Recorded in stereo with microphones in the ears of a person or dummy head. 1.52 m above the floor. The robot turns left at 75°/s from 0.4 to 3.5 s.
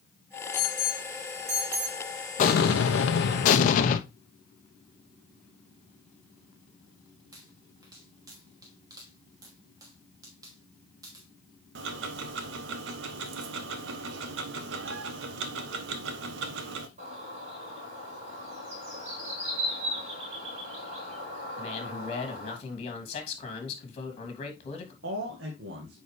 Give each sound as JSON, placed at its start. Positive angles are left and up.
{"t": 0.5, "sound": "an alarm", "side_deg": 50, "distance_m": 2.5}
{"t": 2.4, "sound": "an explosion", "azimuth_deg": 135, "distance_m": 1.0}
{"t": 7.3, "sound": "a pop", "side_deg": -20, "distance_m": 2.5}
{"t": 11.8, "sound": "ticking", "side_deg": -80, "distance_m": 0.9}
{"t": 17.0, "sound": "a bird", "side_deg": -45, "distance_m": 4.5}
{"t": 21.6, "sound": "a man speaking", "side_deg": 40, "distance_m": 2.5}
{"t": 25.0, "sound": "a man speaking", "side_deg": -60, "distance_m": 1.9}